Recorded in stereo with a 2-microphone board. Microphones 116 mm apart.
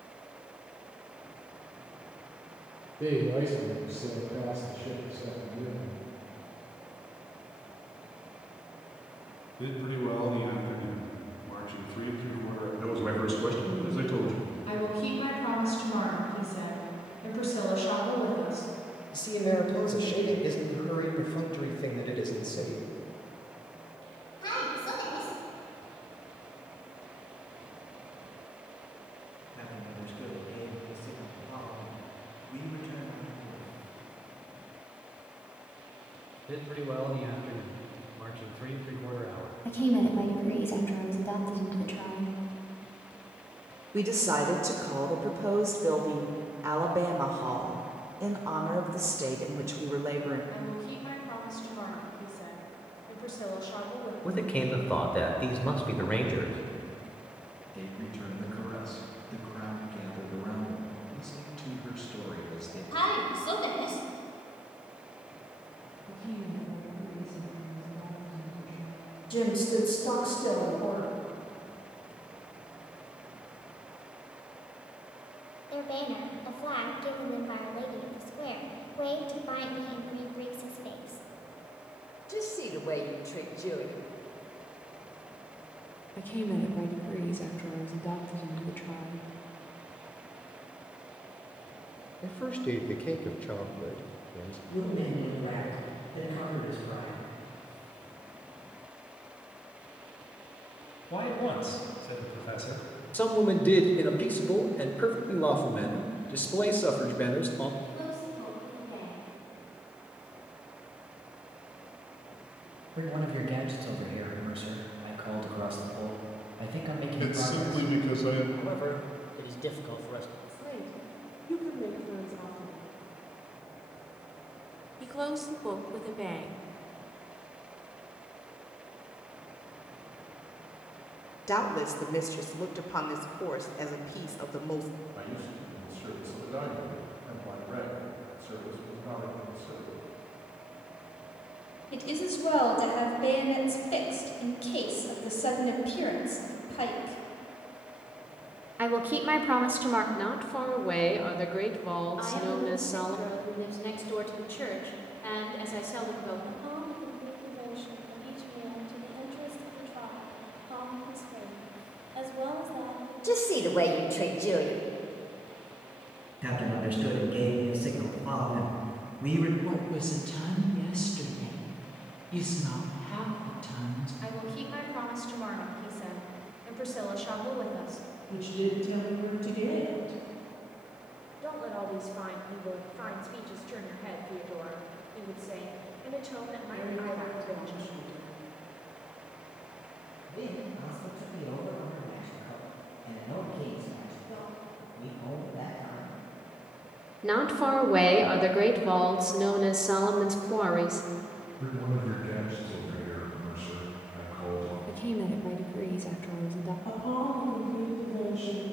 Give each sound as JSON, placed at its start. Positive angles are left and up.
{"t": 3.0, "sound": "a man speaking", "side_deg": -25, "distance_m": 1.2}
{"t": 9.6, "sound": "a man speaking", "side_deg": 45, "distance_m": 2.5}
{"t": 12.8, "sound": "a man speaking", "side_deg": 0, "distance_m": 3.5}
{"t": 14.7, "sound": "a woman speaking", "side_deg": 65, "distance_m": 3.5}
{"t": 19.1, "sound": "a man speaking", "side_deg": 40, "distance_m": 1.6}
{"t": 24.4, "sound": "a woman speaking", "side_deg": 40, "distance_m": 3.0}
{"t": 29.5, "sound": "a man speaking", "side_deg": 20, "distance_m": 3.5}
{"t": 36.5, "sound": "a man speaking", "side_deg": -15, "distance_m": 1.2}
{"t": 39.6, "sound": "a woman speaking", "side_deg": 20, "distance_m": 1.9}
{"t": 43.9, "sound": "a woman speaking", "side_deg": -25, "distance_m": 0.8}
{"t": 50.5, "sound": "a woman speaking", "side_deg": 40, "distance_m": 1.8}
{"t": 54.2, "sound": "a man speaking", "side_deg": 10, "distance_m": 1.3}
{"t": 57.7, "sound": "a man speaking", "side_deg": 5, "distance_m": 3.5}
{"t": 62.9, "sound": "a woman speaking", "side_deg": 45, "distance_m": 1.6}
{"t": 66.1, "sound": "a woman speaking", "side_deg": 5, "distance_m": 4.0}
{"t": 69.3, "sound": "a woman speaking", "side_deg": 50, "distance_m": 3.0}
{"t": 75.7, "sound": "a woman speaking", "side_deg": 50, "distance_m": 1.4}
{"t": 82.3, "sound": "a woman speaking", "side_deg": 30, "distance_m": 1.1}
{"t": 86.2, "sound": "a woman speaking", "side_deg": 15, "distance_m": 0.9}
{"t": 92.2, "sound": "a man speaking", "side_deg": 10, "distance_m": 0.9}
{"t": 94.7, "sound": "a man speaking", "side_deg": 80, "distance_m": 5.0}
{"t": 101.1, "sound": "a man speaking", "side_deg": 55, "distance_m": 1.9}
{"t": 103.1, "sound": "a man speaking", "side_deg": 15, "distance_m": 1.0}
{"t": 107.8, "sound": "a woman speaking", "side_deg": 40, "distance_m": 4.5}
{"t": 113.0, "sound": "a man speaking", "side_deg": -55, "distance_m": 1.8}
{"t": 117.2, "sound": "a man speaking", "side_deg": 50, "distance_m": 1.4}
{"t": 118.6, "sound": "a man speaking", "side_deg": 30, "distance_m": 1.1}
{"t": 120.4, "sound": "a woman speaking", "side_deg": 25, "distance_m": 1.0}
{"t": 125.0, "sound": "a woman speaking", "side_deg": 0, "distance_m": 0.8}
{"t": 131.5, "sound": "a woman speaking", "side_deg": 25, "distance_m": 0.8}
{"t": 135.2, "sound": "a man speaking", "side_deg": -20, "distance_m": 2.5}
{"t": 141.9, "sound": "a woman speaking", "side_deg": 60, "distance_m": 1.6}
{"t": 148.8, "sound": "a woman speaking", "side_deg": -15, "distance_m": 0.8}
{"t": 150.1, "sound": "a woman speaking", "side_deg": 5, "distance_m": 0.8}
{"t": 152.2, "sound": "a woman speaking", "side_deg": 20, "distance_m": 1.3}
{"t": 156.5, "sound": "a woman speaking", "side_deg": -60, "distance_m": 1.6}
{"t": 163.2, "sound": "a woman speaking", "side_deg": 25, "distance_m": 1.2}
{"t": 166.4, "sound": "a man speaking", "side_deg": -10, "distance_m": 4.0}
{"t": 169.6, "sound": "a woman speaking", "side_deg": 10, "distance_m": 1.5}
{"t": 174.2, "sound": "a woman speaking", "side_deg": 5, "distance_m": 1.9}
{"t": 178.3, "sound": "a woman speaking", "side_deg": 75, "distance_m": 4.0}
{"t": 181.4, "sound": "a woman speaking", "side_deg": -5, "distance_m": 1.1}
{"t": 186.7, "sound": "a woman speaking", "side_deg": -40, "distance_m": 3.5}
{"t": 190.3, "sound": "a man speaking", "side_deg": 65, "distance_m": 2.0}
{"t": 197.2, "sound": "a woman speaking", "side_deg": -5, "distance_m": 0.8}
{"t": 201.6, "sound": "a man speaking", "side_deg": -25, "distance_m": 2.0}
{"t": 204.9, "sound": "a woman speaking", "side_deg": 15, "distance_m": 0.8}
{"t": 206.8, "sound": "a woman speaking", "side_deg": 70, "distance_m": 2.5}